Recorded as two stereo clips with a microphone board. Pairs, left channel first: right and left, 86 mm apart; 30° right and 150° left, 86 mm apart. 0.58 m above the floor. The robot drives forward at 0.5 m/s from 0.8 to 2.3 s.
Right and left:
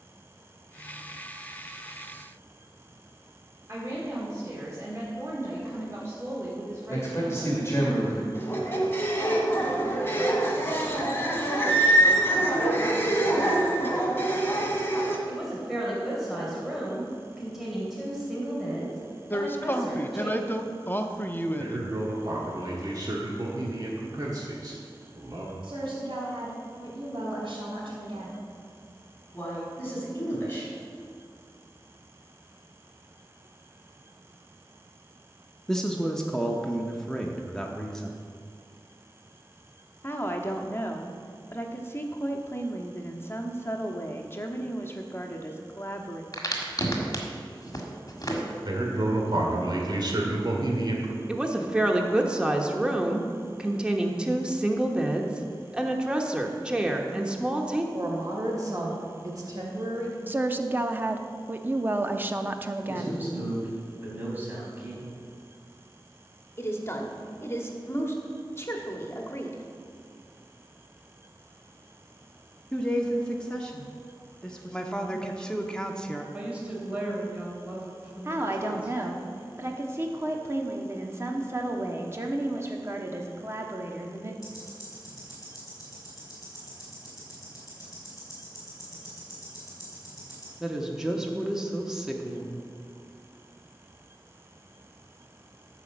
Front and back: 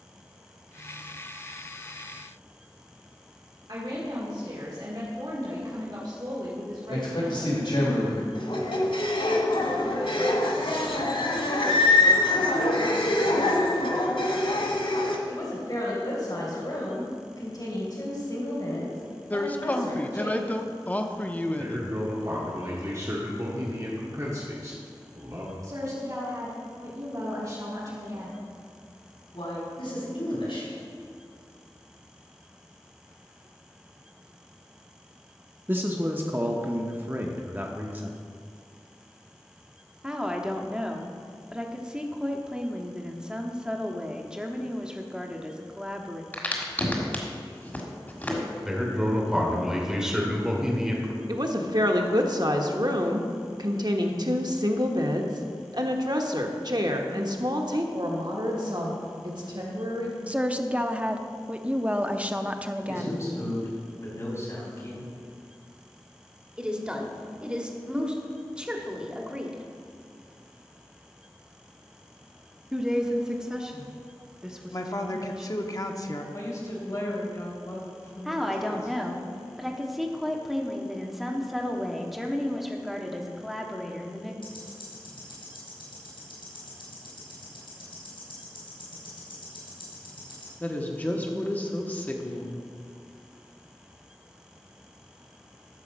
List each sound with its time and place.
3.7 s a woman speaking: 140° left, 1.9 m
6.9 s a man speaking: 35° right, 1.9 m
8.3 s a squeak: 25° right, 1.4 m
15.3 s a woman speaking: 5° left, 2.5 m
19.3 s a man speaking: 75° right, 0.7 m
21.6 s a man speaking: 110° left, 1.5 m
25.6 s a woman speaking: 105° left, 4 m
29.3 s a man speaking: 25° right, 4.5 m
35.7 s a man speaking: 165° right, 0.8 m
40.0 s a woman speaking: 135° right, 1.0 m
46.3 s a crack: 90° right, 1.6 m
48.6 s a man speaking: 65° left, 2.0 m
51.3 s a woman speaking: 170° left, 1.1 m
57.9 s a woman speaking: 130° left, 2.5 m
60.3 s a woman speaking: 100° left, 0.6 m
62.9 s a man speaking: 25° left, 4 m
66.6 s a woman speaking: 135° right, 1.2 m
72.7 s a woman speaking: 145° right, 0.8 m
74.7 s a woman speaking: 10° right, 0.9 m
76.3 s a woman speaking: 15° left, 2.5 m
78.2 s a woman speaking: 60° left, 1.2 m
84.4 s ticking: 35° right, 4.5 m
90.6 s a woman speaking: 15° left, 1.2 m